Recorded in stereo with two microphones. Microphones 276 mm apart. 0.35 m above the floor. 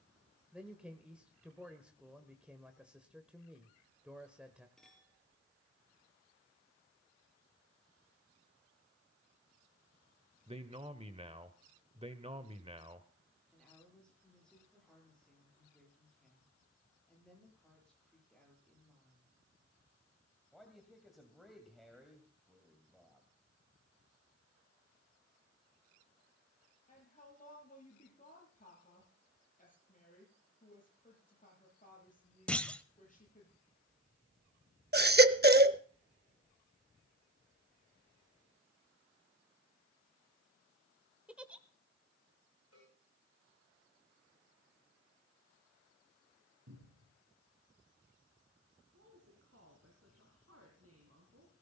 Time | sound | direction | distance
0.5 | a man speaking | 5° right (ahead or behind) | 1.3 m
4.8 | a clink | centre (ahead or behind) | 5 m
10.5 | a man speaking | 20° right (ahead or behind) | 1.0 m
13.5 | a woman speaking | 5° left (ahead or behind) | 9.5 m
20.5 | a man speaking | centre (ahead or behind) | 2 m
26.9 | a woman speaking | 30° left (ahead or behind) | 9 m
32.5 | a clunk | 5° left (ahead or behind) | 0.6 m
34.9 | a baby crying | 35° right (ahead or behind) | 0.5 m
41.3 | a giggle | 5° right (ahead or behind) | 0.8 m
42.7 | a cowbell | 50° left (ahead or behind) | 9.5 m
46.7 | a cupboard door | 70° right (ahead or behind) | 7.5 m
48.9 | a woman speaking | 60° right (ahead or behind) | 3.5 m